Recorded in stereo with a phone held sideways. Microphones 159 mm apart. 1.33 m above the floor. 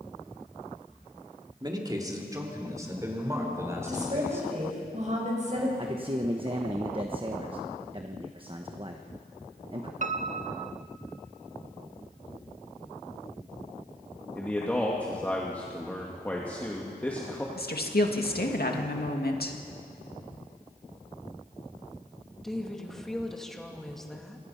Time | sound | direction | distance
1.6 | a man speaking | 25° right (ahead or behind) | 2.5 m
3.9 | a woman speaking | 50° right (ahead or behind) | 6.5 m
5.8 | a man speaking | 35° right (ahead or behind) | 1.1 m
10.0 | a piano | 55° right (ahead or behind) | 1.0 m
14.3 | a man speaking | 10° left (ahead or behind) | 2 m
17.6 | a woman speaking | 75° left (ahead or behind) | 2 m
22.4 | a woman speaking | 5° left (ahead or behind) | 2.5 m